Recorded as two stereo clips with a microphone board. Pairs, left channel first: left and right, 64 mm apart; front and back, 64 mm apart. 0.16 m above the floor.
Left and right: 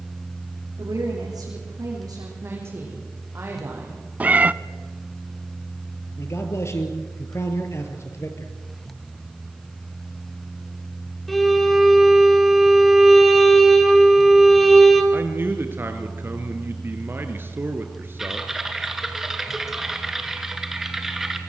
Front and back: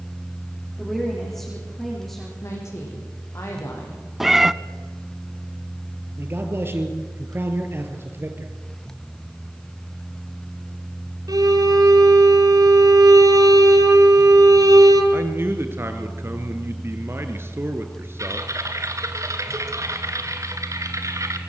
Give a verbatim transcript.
The weariness she was plainly shown. nineteen. Iodine. May God bless you and crown your efforts with victory. I knew the time would come when you'd be mighty sore with yourself.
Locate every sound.
0.8 s a woman speaking: 90° right, 8 m
2.4 s a woman speaking: 40° right, 8 m
4.2 s a cat meowing: 100° right, 0.6 m
6.2 s a man speaking: 130° left, 3.5 m
11.3 s a violin: straight behind, 2.5 m
15.1 s a man speaking: 135° right, 3 m
18.2 s typing on a keyboard: 170° right, 2 m